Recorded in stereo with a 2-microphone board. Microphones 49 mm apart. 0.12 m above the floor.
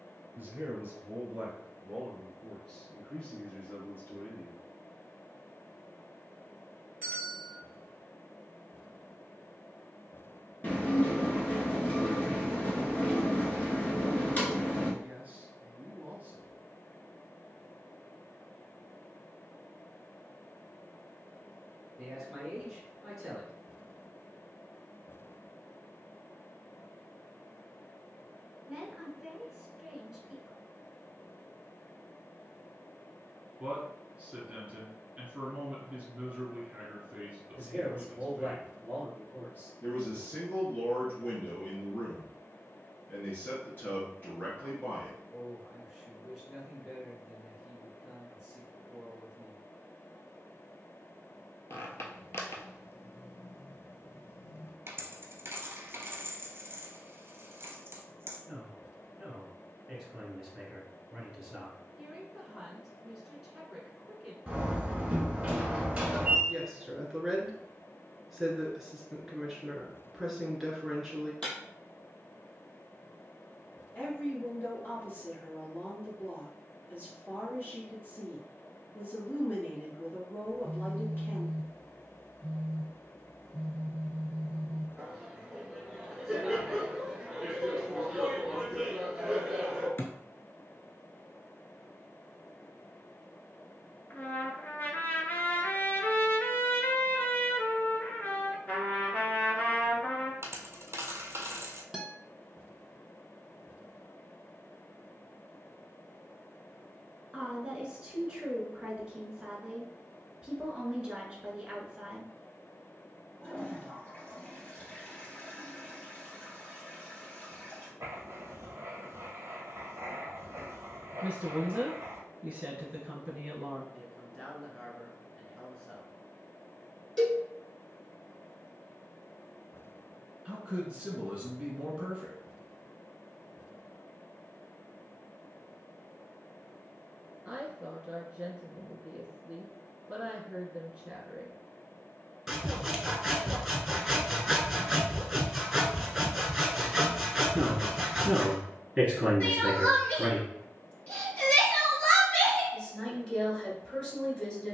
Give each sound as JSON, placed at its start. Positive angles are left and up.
{"t": 0.4, "sound": "a man speaking", "side_deg": -40, "distance_m": 1.6}
{"t": 7.0, "sound": "a bell", "side_deg": 15, "distance_m": 1.7}
{"t": 10.6, "sound": "dishes clattering", "side_deg": 35, "distance_m": 1.0}
{"t": 15.0, "sound": "a man speaking", "side_deg": -35, "distance_m": 1.4}
{"t": 22.0, "sound": "a man speaking", "side_deg": -10, "distance_m": 1.5}
{"t": 28.6, "sound": "a woman speaking", "side_deg": -10, "distance_m": 1.2}
{"t": 33.6, "sound": "a man speaking", "side_deg": -25, "distance_m": 1.6}
{"t": 37.5, "sound": "a man speaking", "side_deg": 35, "distance_m": 2.0}
{"t": 39.8, "sound": "a man speaking", "side_deg": 40, "distance_m": 1.3}
{"t": 45.3, "sound": "a man speaking", "side_deg": -10, "distance_m": 1.3}
{"t": 51.7, "sound": "a squeak", "side_deg": 65, "distance_m": 0.6}
{"t": 54.9, "sound": "a dropped coin", "side_deg": -55, "distance_m": 0.8}
{"t": 58.5, "sound": "a man speaking", "side_deg": 0, "distance_m": 1.8}
{"t": 62.0, "sound": "a woman speaking", "side_deg": -10, "distance_m": 1.1}
{"t": 64.5, "sound": "a door slam", "side_deg": -20, "distance_m": 1.2}
{"t": 66.5, "sound": "a woman speaking", "side_deg": 0, "distance_m": 1.7}
{"t": 71.4, "sound": "breaking glass", "side_deg": 20, "distance_m": 1.4}
{"t": 74.0, "sound": "a woman speaking", "side_deg": 45, "distance_m": 2.0}
{"t": 80.5, "sound": "a phone buzzing", "side_deg": 55, "distance_m": 1.5}
{"t": 85.0, "sound": "laughter", "side_deg": -5, "distance_m": 1.4}
{"t": 90.0, "sound": "a thud", "side_deg": 45, "distance_m": 0.6}
{"t": 94.1, "sound": "a trumpet", "side_deg": 45, "distance_m": 0.5}
{"t": 98.7, "sound": "a trumpet", "side_deg": 30, "distance_m": 1.3}
{"t": 100.4, "sound": "a dropped coin", "side_deg": -65, "distance_m": 0.6}
{"t": 101.9, "sound": "a guitar", "side_deg": -5, "distance_m": 0.6}
{"t": 107.3, "sound": "a woman speaking", "side_deg": -20, "distance_m": 1.2}
{"t": 113.4, "sound": "a toilet flushing", "side_deg": 30, "distance_m": 1.9}
{"t": 118.0, "sound": "writing", "side_deg": -65, "distance_m": 0.7}
{"t": 121.2, "sound": "a woman speaking", "side_deg": -20, "distance_m": 1.1}
{"t": 123.9, "sound": "a man speaking", "side_deg": 15, "distance_m": 1.1}
{"t": 127.2, "sound": "a cowbell", "side_deg": 10, "distance_m": 1.5}
{"t": 130.4, "sound": "a man speaking", "side_deg": -20, "distance_m": 1.4}
{"t": 137.4, "sound": "a woman speaking", "side_deg": -15, "distance_m": 1.2}
{"t": 142.5, "sound": "sawing", "side_deg": -10, "distance_m": 0.7}
{"t": 147.5, "sound": "a man speaking", "side_deg": -25, "distance_m": 1.8}
{"t": 149.4, "sound": "crying", "side_deg": 35, "distance_m": 1.6}
{"t": 152.7, "sound": "a woman speaking", "side_deg": 15, "distance_m": 1.3}